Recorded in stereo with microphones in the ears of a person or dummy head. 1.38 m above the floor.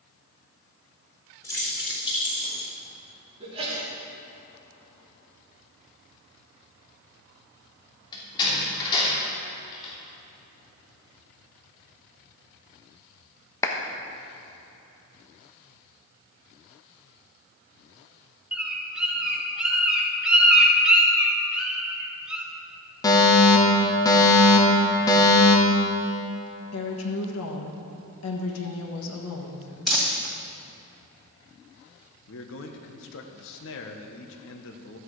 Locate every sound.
1.4 s keys jangling: 20° left (ahead or behind), 2 m; by 2.7 s 30° left (ahead or behind), 1.6 m
3.4 s a sneeze: 35° right (ahead or behind), 3.5 m
8.1 s a door slam: 25° left (ahead or behind), 3 m
13.6 s a clap: 15° left (ahead or behind), 1.1 m
18.5 s a bird: 5° right (ahead or behind), 1.2 m
23.0 s a fire alarm: 20° left (ahead or behind), 1.2 m
26.7 s a woman speaking: 75° left (ahead or behind), 1.7 m
29.9 s crumpling: 5° left (ahead or behind), 2.0 m
32.3 s a man speaking: 70° left (ahead or behind), 1.2 m